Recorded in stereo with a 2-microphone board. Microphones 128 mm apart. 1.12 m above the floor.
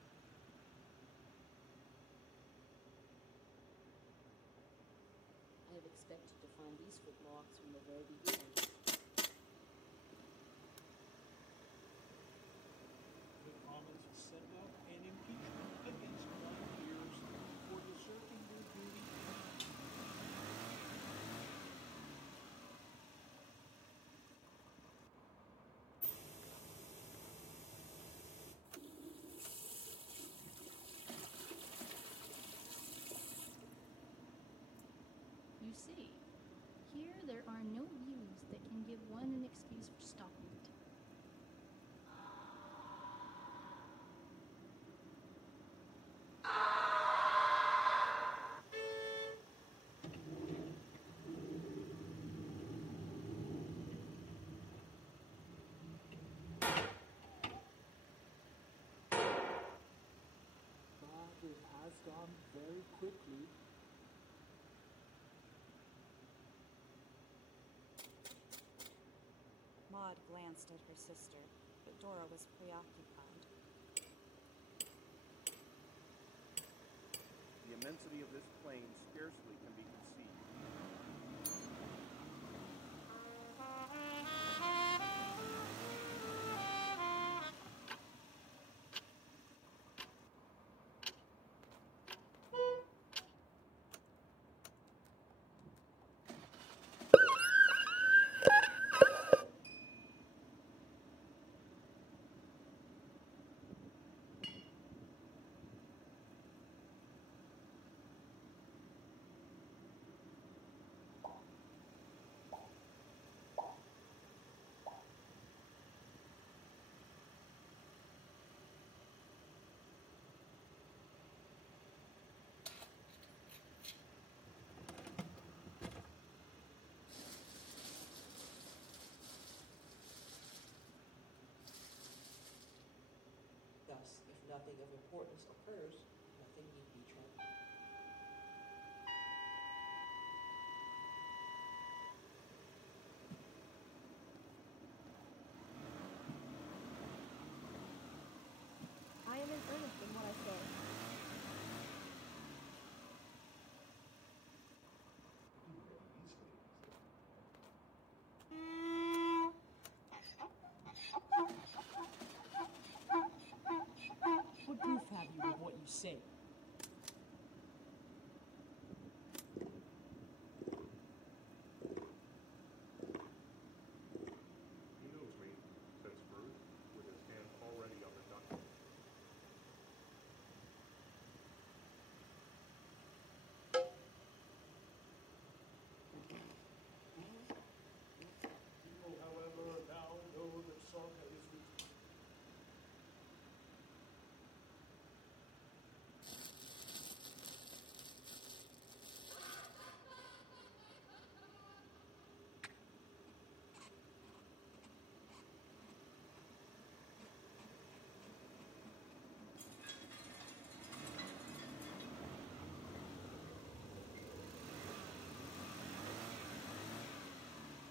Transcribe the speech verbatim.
I have expected to find these footmarks from the very beginning. The Commons set up an impeachment against volunteers for deserting their duty. You see, here there are no views that can give one an excuse for stopping it. But it has gone very quickly. Maud glanced at her sister, but Dora was preoccupied. The immensity of this plain scarcely can be conceived. Thus, if nothing of importance occurs, nothing need be troubled. I am in earnest in what I say. What proof have you of what you say? He knows me, said Scrooge, with his hand already on the document. People, however, now know that Sarka is returned.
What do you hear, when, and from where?
5.7 s a woman speaking: 35° left (ahead or behind), 2.5 m; by 8.7 s 35° right (ahead or behind), 2.5 m
8.3 s a gunshot: 45° left (ahead or behind), 0.8 m
13.3 s a man speaking: 70° left (ahead or behind), 1.7 m
19.6 s a snare drum: 45° left (ahead or behind), 2.5 m
26.0 s a hiss: 60° left (ahead or behind), 4 m
28.6 s a running tap: 45° right (ahead or behind), 1.9 m
35.6 s a woman speaking: centre (ahead or behind), 1.7 m
42.1 s a scream: 45° left (ahead or behind), 7.5 m
46.4 s a scream: centre (ahead or behind), 0.8 m
48.7 s a car horn: 70° left (ahead or behind), 8 m
50.0 s a sliding door: 75° left (ahead or behind), 2.5 m
56.6 s a gunshot: 15° left (ahead or behind), 1.8 m
61.0 s a man speaking: 35° right (ahead or behind), 1.9 m
68.0 s a gunshot: 35° right (ahead or behind), 2.5 m
69.9 s a woman speaking: 50° right (ahead or behind), 0.7 m
74.0 s hammering: 70° left (ahead or behind), 3 m
77.6 s a man speaking: 20° right (ahead or behind), 0.6 m
81.4 s a bell: 35° right (ahead or behind), 1.0 m
83.1 s a trumpet: 40° left (ahead or behind), 0.8 m
87.6 s ticking: 10° left (ahead or behind), 0.8 m
92.5 s a car horn: 85° left, 6.5 m
97.1 s a scream: 10° right (ahead or behind), 0.7 m
99.6 s a clink: 45° left (ahead or behind), 8 m
104.4 s a clink: 5° right (ahead or behind), 4 m
111.2 s a pop: 80° left, 6 m
122.7 s keys jangling: 10° left (ahead or behind), 2.5 m
124.5 s a cupboard door: 5° left (ahead or behind), 1.5 m
127.1 s crumpling: 40° left (ahead or behind), 9 m
133.9 s a woman speaking: 70° left (ahead or behind), 4 m
137.4 s a trumpet: 60° right (ahead or behind), 1.9 m
139.1 s a trumpet: 70° left (ahead or behind), 0.7 m
143.3 s a whoosh: 75° left (ahead or behind), 2.5 m
149.2 s a woman speaking: 75° left (ahead or behind), 0.7 m
155.6 s a man speaking: 80° left, 7 m
158.5 s a shout: 55° left (ahead or behind), 1.0 m
164.7 s a woman speaking: 60° left (ahead or behind), 1.3 m
166.8 s a camera shutter: 5° right (ahead or behind), 0.6 m
169.6 s tapping: 70° left (ahead or behind), 6.5 m
175.0 s a man speaking: 25° right (ahead or behind), 3 m
178.5 s knocking: 10° left (ahead or behind), 0.9 m
183.7 s a cowbell: 10° right (ahead or behind), 0.6 m
186.1 s chopping: 70° left (ahead or behind), 3 m
188.8 s a man speaking: 45° left (ahead or behind), 7.5 m
191.8 s a snare drum: 55° left (ahead or behind), 1.3 m
196.2 s crumpling: 35° left (ahead or behind), 0.6 m
199.3 s laughter: 40° left (ahead or behind), 3 m
202.6 s a squeak: 5° right (ahead or behind), 1.4 m
209.6 s a chime: 15° left (ahead or behind), 4 m
212.2 s a sliding door: 65° left (ahead or behind), 2.5 m